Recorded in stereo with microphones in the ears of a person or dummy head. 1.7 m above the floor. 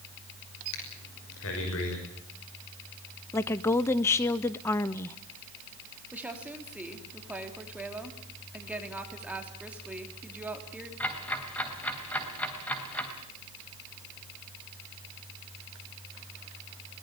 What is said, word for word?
Heavy breathing. Like a golden shielded army. We shall soon see, replied Corchuelo, and getting off his ass briskly, he drew out fear.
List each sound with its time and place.
0.7 s breathing: 70° left (ahead or behind), 6 m
3.3 s a woman speaking: 10° left (ahead or behind), 0.6 m
6.1 s a woman speaking: 10° right (ahead or behind), 3.5 m
11.0 s ticking: 10° left (ahead or behind), 3 m